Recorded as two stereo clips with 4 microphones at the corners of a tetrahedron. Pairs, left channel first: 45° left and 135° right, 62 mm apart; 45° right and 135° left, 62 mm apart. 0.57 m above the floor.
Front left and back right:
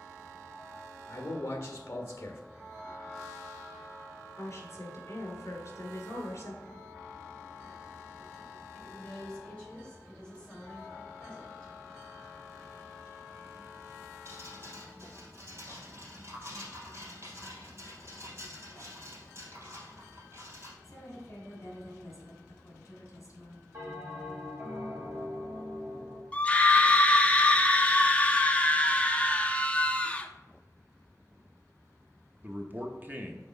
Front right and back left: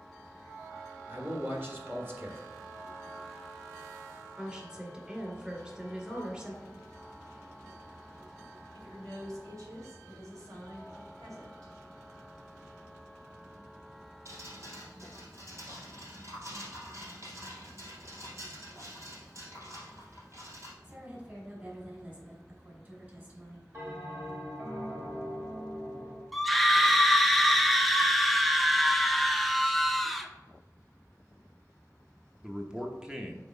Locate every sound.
1.1 s a man speaking: 85° left, 1.5 m
4.4 s a woman speaking: 65° left, 2 m
8.7 s a woman speaking: 115° left, 2.5 m
14.2 s dripping: straight behind, 3 m
20.8 s a woman speaking: 80° left, 3 m
23.7 s a bell: 175° right, 3 m
26.3 s a scream: 45° left, 0.6 m
32.4 s a man speaking: 160° right, 0.7 m